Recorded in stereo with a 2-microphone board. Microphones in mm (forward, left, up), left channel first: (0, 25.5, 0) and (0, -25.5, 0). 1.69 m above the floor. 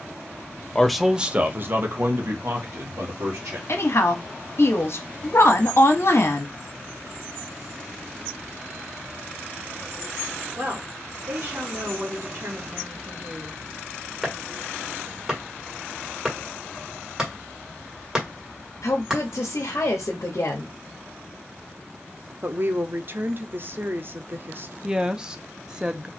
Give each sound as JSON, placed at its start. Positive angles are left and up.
{"t": 0.8, "sound": "a man speaking", "side_deg": 10, "distance_m": 0.8}
{"t": 3.7, "sound": "a woman speaking", "side_deg": 60, "distance_m": 1.1}
{"t": 10.6, "sound": "a woman speaking", "side_deg": -65, "distance_m": 2.0}
{"t": 14.2, "sound": "chopping", "side_deg": -15, "distance_m": 1.9}
{"t": 18.8, "sound": "a woman speaking", "side_deg": 75, "distance_m": 1.0}
{"t": 22.4, "sound": "a woman speaking", "side_deg": -45, "distance_m": 0.6}
{"t": 24.8, "sound": "a woman speaking", "side_deg": -15, "distance_m": 0.5}